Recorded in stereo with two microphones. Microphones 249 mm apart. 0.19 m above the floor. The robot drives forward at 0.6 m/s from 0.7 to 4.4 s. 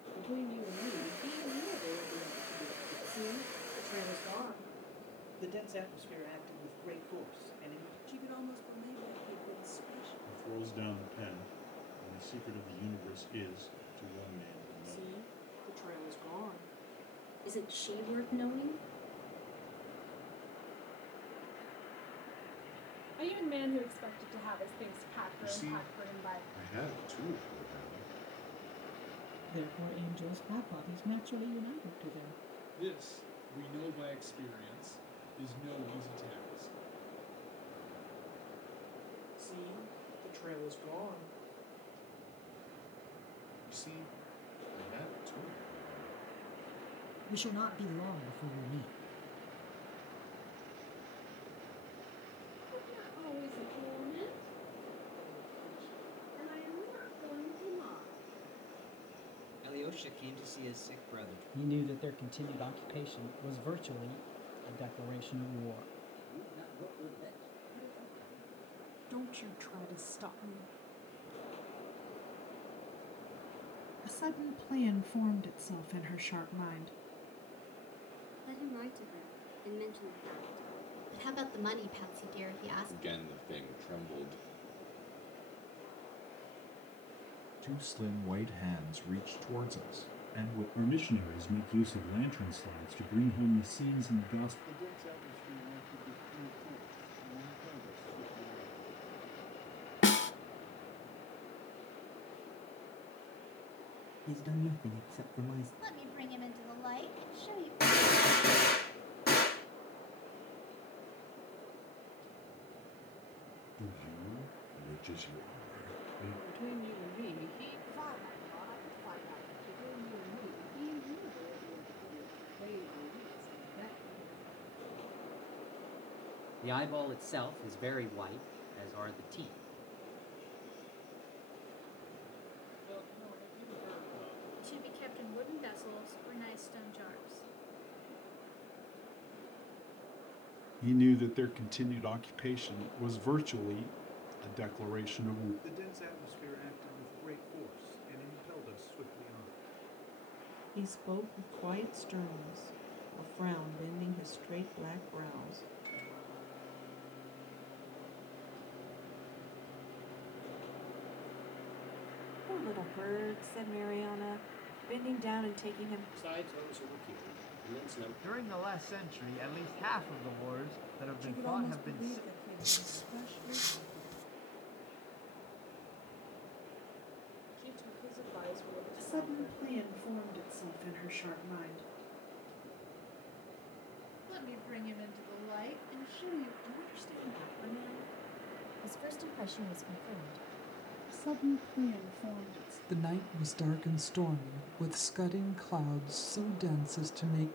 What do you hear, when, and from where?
0.1 s a woman speaking: 30° left (ahead or behind), 5 m; by 3.0 s 25° left (ahead or behind), 6 m
3.0 s a woman speaking: 5° left (ahead or behind), 3.5 m
5.4 s a man speaking: 30° left (ahead or behind), 5 m
8.1 s a woman speaking: 25° left (ahead or behind), 3 m
10.3 s a man speaking: 40° left (ahead or behind), 4 m
14.8 s a woman speaking: 5° left (ahead or behind), 6.5 m
17.4 s a woman speaking: 45° left (ahead or behind), 3 m
23.2 s a woman speaking: 20° left (ahead or behind), 6 m
25.4 s a man speaking: 30° left (ahead or behind), 3.5 m
29.5 s a man speaking: 25° right (ahead or behind), 1.6 m
32.8 s a man speaking: centre (ahead or behind), 6 m
39.4 s a woman speaking: centre (ahead or behind), 4 m
43.7 s a man speaking: 20° left (ahead or behind), 3.5 m
47.3 s a man speaking: 30° left (ahead or behind), 1.4 m
52.7 s a woman speaking: centre (ahead or behind), 3.5 m
59.6 s a man speaking: 25° right (ahead or behind), 1.5 m
61.5 s a man speaking: 20° left (ahead or behind), 1.2 m
66.3 s a man speaking: 15° left (ahead or behind), 5.5 m
69.1 s a woman speaking: 10° right (ahead or behind), 1.4 m
74.0 s a woman speaking: 40° left (ahead or behind), 1.7 m
78.5 s a woman speaking: 20° right (ahead or behind), 2 m
81.1 s a woman speaking: 30° right (ahead or behind), 2 m
82.9 s a man speaking: 30° left (ahead or behind), 3.5 m
87.6 s a man speaking: 10° right (ahead or behind), 1.2 m
90.8 s a man speaking: 50° left (ahead or behind), 1.9 m
94.7 s a man speaking: 25° left (ahead or behind), 8.5 m
100.0 s a snare drum: 55° left (ahead or behind), 0.7 m
104.3 s a man speaking: 25° left (ahead or behind), 1.3 m
105.8 s a woman speaking: 25° left (ahead or behind), 1.5 m
107.8 s a gunshot: 40° left (ahead or behind), 1.9 m
113.8 s a man speaking: 50° left (ahead or behind), 3 m
116.5 s a woman speaking: 30° left (ahead or behind), 1.4 m
117.9 s a woman speaking: 15° left (ahead or behind), 8.5 m
119.7 s a woman speaking: 5° left (ahead or behind), 8 m
126.6 s a man speaking: 15° left (ahead or behind), 1.8 m
132.8 s a man speaking: 30° left (ahead or behind), 5.5 m
134.6 s a woman speaking: 65° left (ahead or behind), 2 m
140.8 s a man speaking: centre (ahead or behind), 1.1 m
145.6 s a man speaking: 15° right (ahead or behind), 2.5 m
150.8 s a woman speaking: 30° right (ahead or behind), 1.5 m
155.8 s a microwave: 20° left (ahead or behind), 3.5 m
162.5 s a woman speaking: 5° left (ahead or behind), 1.4 m
166.1 s a man speaking: 30° left (ahead or behind), 4.5 m
168.2 s a man speaking: 5° left (ahead or behind), 1.2 m
171.2 s a woman speaking: 35° left (ahead or behind), 1.2 m
172.6 s a whoosh: 15° right (ahead or behind), 1.1 m
177.6 s a woman speaking: 10° left (ahead or behind), 6 m
179.0 s a woman speaking: 35° left (ahead or behind), 4 m
184.3 s a woman speaking: 35° left (ahead or behind), 4.5 m
186.6 s a woman speaking: 50° left (ahead or behind), 2.5 m
188.8 s a woman speaking: 15° right (ahead or behind), 1.2 m
191.1 s a woman speaking: 25° left (ahead or behind), 8.5 m
192.9 s a woman speaking: centre (ahead or behind), 1.1 m